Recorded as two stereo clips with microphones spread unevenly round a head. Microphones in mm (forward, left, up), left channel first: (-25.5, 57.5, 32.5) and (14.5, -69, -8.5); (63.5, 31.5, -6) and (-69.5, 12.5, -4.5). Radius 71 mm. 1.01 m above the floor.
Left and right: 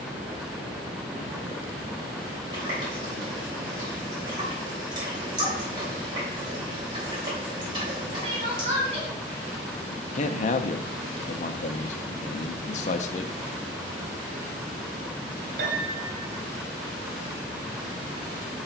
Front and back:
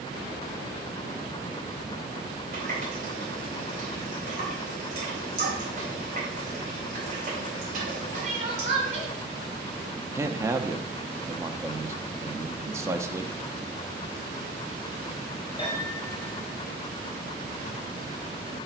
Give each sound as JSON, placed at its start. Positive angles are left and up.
{"t": 2.5, "sound": "a running tap", "azimuth_deg": -130, "distance_m": 3.5}
{"t": 8.2, "sound": "crying", "azimuth_deg": -125, "distance_m": 3.0}
{"t": 10.1, "sound": "a man speaking", "azimuth_deg": 130, "distance_m": 0.7}
{"t": 15.6, "sound": "a piano", "azimuth_deg": -55, "distance_m": 3.5}